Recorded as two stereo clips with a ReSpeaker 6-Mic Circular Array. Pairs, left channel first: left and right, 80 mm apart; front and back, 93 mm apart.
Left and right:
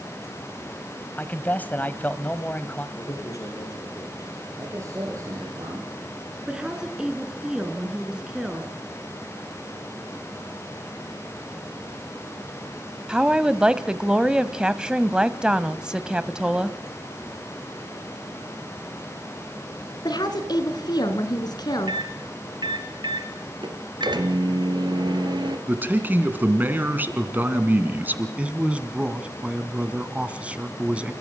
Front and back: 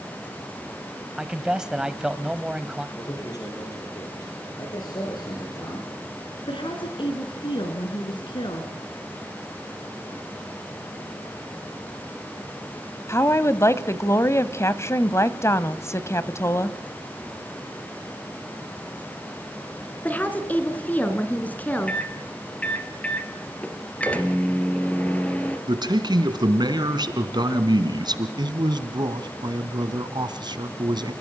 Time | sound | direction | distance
1.2 | a man speaking | 110° left | 1.3 m
3.0 | a man speaking | 45° left | 6.5 m
4.6 | a man speaking | 40° right | 5.5 m
6.5 | a woman speaking | 10° right | 3.5 m
13.1 | a woman speaking | 20° right | 1.2 m
20.1 | a woman speaking | 70° left | 3 m
21.9 | a microwave | 75° right | 3 m
25.7 | a man speaking | 155° right | 3 m
28.4 | a man speaking | 160° right | 2.0 m